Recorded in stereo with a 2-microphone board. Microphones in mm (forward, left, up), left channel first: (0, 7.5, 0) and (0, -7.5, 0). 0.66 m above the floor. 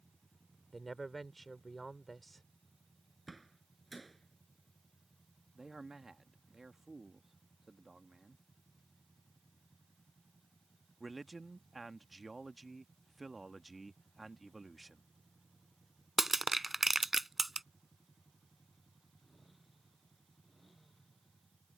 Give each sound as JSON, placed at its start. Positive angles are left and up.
{"t": 0.7, "sound": "a woman speaking", "side_deg": 10}
{"t": 3.3, "sound": "a door slam", "side_deg": 10}
{"t": 5.5, "sound": "a man speaking", "side_deg": -30}
{"t": 11.0, "sound": "a man speaking", "side_deg": -5}
{"t": 16.2, "sound": "crushing", "side_deg": -15}